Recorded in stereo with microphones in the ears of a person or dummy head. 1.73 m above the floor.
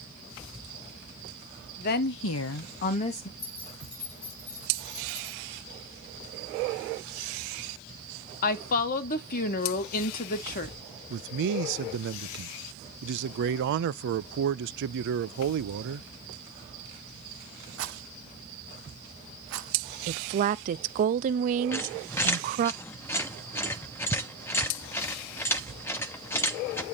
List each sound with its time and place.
1.8 s a woman speaking: 50° left (ahead or behind), 1.3 m; by 3.3 s 25° left (ahead or behind), 1.4 m
3.4 s keys jangling: 25° left (ahead or behind), 4 m
8.4 s a woman speaking: 50° left (ahead or behind), 1.1 m
11.1 s a man speaking: 65° right (ahead or behind), 0.6 m
17.8 s a rattle: 75° right (ahead or behind), 1.4 m
20.1 s a woman speaking: 45° right (ahead or behind), 0.6 m
21.7 s a squeak: 15° left (ahead or behind), 0.8 m